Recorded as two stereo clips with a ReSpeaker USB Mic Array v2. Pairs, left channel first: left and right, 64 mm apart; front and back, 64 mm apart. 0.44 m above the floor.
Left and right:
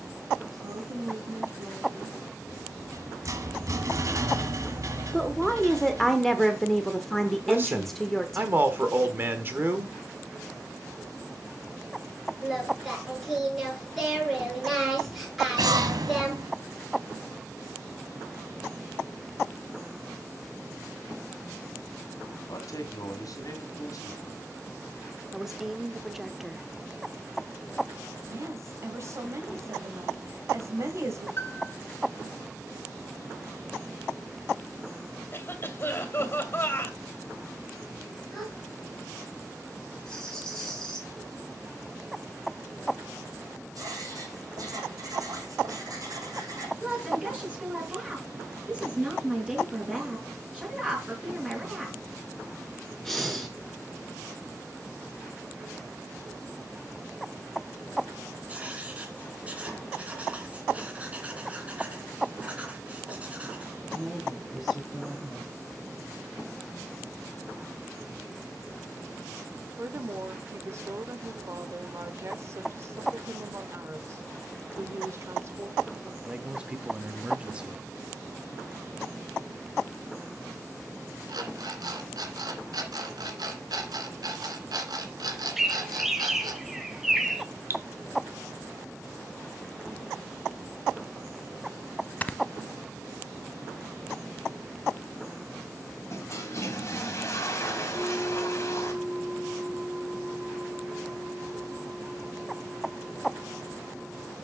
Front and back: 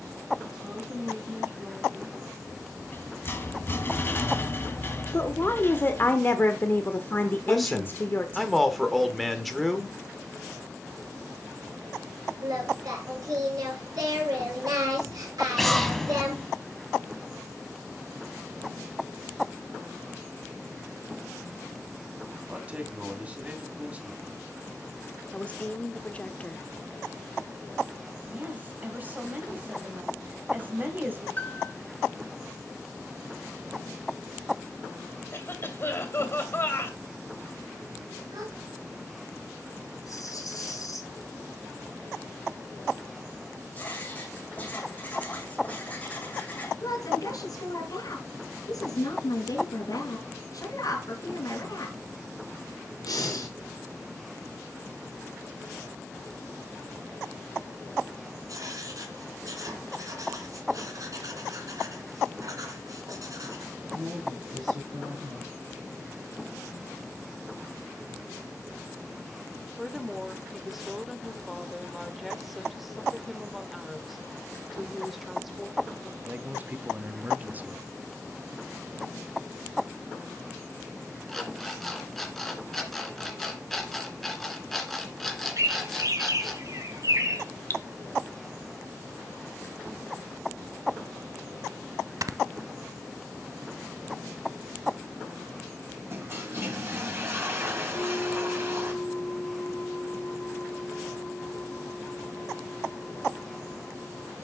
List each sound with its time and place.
0.5 s a woman speaking: 100° right, 4 m; by 2.4 s 140° right, 4.5 m
2.5 s a rattle: 55° right, 1.6 m
5.1 s a woman speaking: 10° left, 1.2 m
7.5 s a man speaking: 90° right, 1.6 m
12.4 s singing: straight behind, 5.5 m
15.6 s an explosion: 85° right, 1.2 m
22.5 s a man speaking: 115° left, 2.5 m
25.3 s a woman speaking: 10° right, 0.8 m
28.3 s a woman speaking: 125° right, 3 m
31.4 s a piano: 50° left, 1.8 m
35.3 s a cough: 45° left, 2.5 m
38.3 s a gasp: straight behind, 5 m
40.1 s a rattle: 10° left, 3.5 m
43.8 s writing: 65° right, 6 m
46.8 s a woman speaking: 15° right, 5 m
53.0 s breathing: 5° left, 4.5 m
58.5 s writing: 155° right, 2.5 m
63.9 s a woman speaking: 175° right, 4.5 m
69.8 s a woman speaking: 95° right, 1.0 m
76.2 s a man speaking: 150° right, 0.8 m
81.3 s an alarm clock: 85° right, 2 m
85.6 s a bird: 175° right, 1.6 m
87.7 s dripping: 45° right, 1.0 m
92.2 s snoring: 155° left, 0.6 m
96.1 s a toilet flushing: 130° left, 2.5 m
97.9 s a bell: 60° right, 2.5 m